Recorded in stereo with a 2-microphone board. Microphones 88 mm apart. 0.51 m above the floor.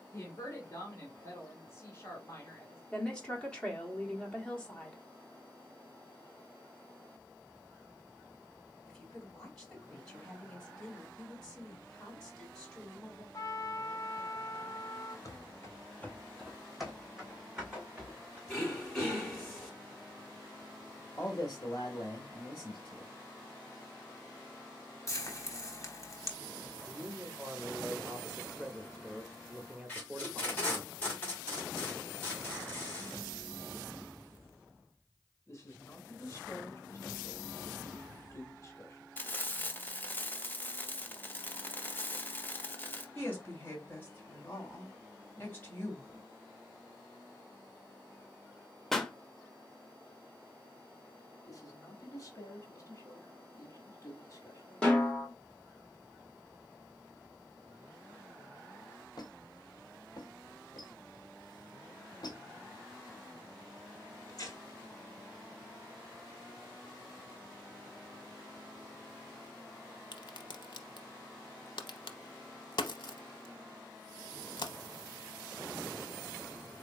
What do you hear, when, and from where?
0.1 s a woman speaking: 35° left (ahead or behind), 1.6 m
2.9 s a woman speaking: 10° left (ahead or behind), 1.2 m
8.9 s a woman speaking: 5° left (ahead or behind), 3.5 m
13.3 s a trumpet: 45° left (ahead or behind), 0.8 m
15.2 s running footsteps: 40° left (ahead or behind), 0.7 m; by 18.4 s 10° right (ahead or behind), 3 m
18.5 s throat clearing: 5° left (ahead or behind), 3 m
21.2 s a man speaking: 50° left (ahead or behind), 1.2 m
25.1 s frying: 40° left (ahead or behind), 1.1 m
26.9 s a man speaking: 10° right (ahead or behind), 0.7 m
29.9 s tape being pulled: 15° left (ahead or behind), 2.5 m
35.5 s a man speaking: 35° left (ahead or behind), 1.5 m
39.2 s frying: 25° left (ahead or behind), 0.7 m
43.1 s a woman speaking: 25° left (ahead or behind), 2 m
48.9 s a pop: 5° left (ahead or behind), 0.6 m
51.5 s a man speaking: 45° left (ahead or behind), 1.6 m
54.8 s a snare drum: 10° left (ahead or behind), 1.7 m
59.2 s a squeak: 55° left (ahead or behind), 1.5 m
64.3 s tearing paper: 40° left (ahead or behind), 1.5 m
70.1 s a crack: 70° left (ahead or behind), 0.6 m